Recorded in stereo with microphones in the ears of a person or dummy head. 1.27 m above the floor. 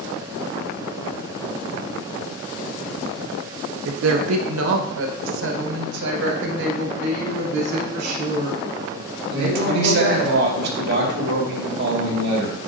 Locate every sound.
3.9 s a woman speaking: 65° right (ahead or behind), 0.6 m; by 10.3 s 60° right (ahead or behind), 3.5 m
9.3 s a man speaking: 65° right (ahead or behind), 1.6 m